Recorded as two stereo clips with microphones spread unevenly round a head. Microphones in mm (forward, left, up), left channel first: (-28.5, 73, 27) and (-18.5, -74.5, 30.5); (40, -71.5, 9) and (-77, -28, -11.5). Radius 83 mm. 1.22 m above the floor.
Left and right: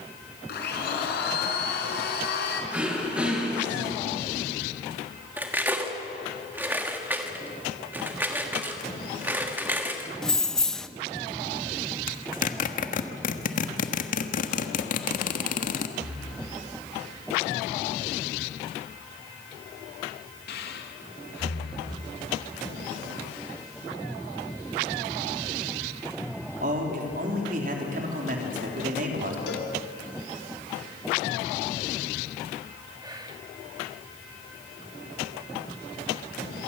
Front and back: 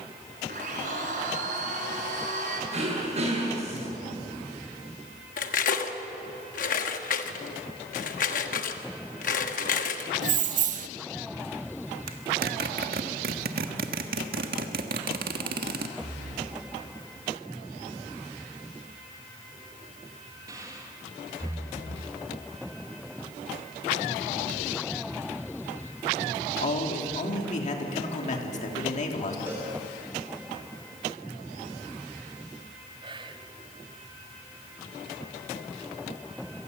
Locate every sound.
0.5 s a blender: 110° left, 4.5 m
2.7 s throat clearing: 165° right, 8.5 m
5.4 s cutlery clinking: 5° right, 1.4 m
10.2 s keys jangling: straight behind, 0.9 m
12.1 s a zipper: 130° left, 1.4 m
16.0 s breathing: 170° right, 2.0 m
20.5 s breathing: 90° left, 1.9 m
26.6 s a man speaking: 45° right, 3.5 m
29.5 s a cowbell: 80° left, 3.5 m
33.0 s whispering: 150° right, 1.9 m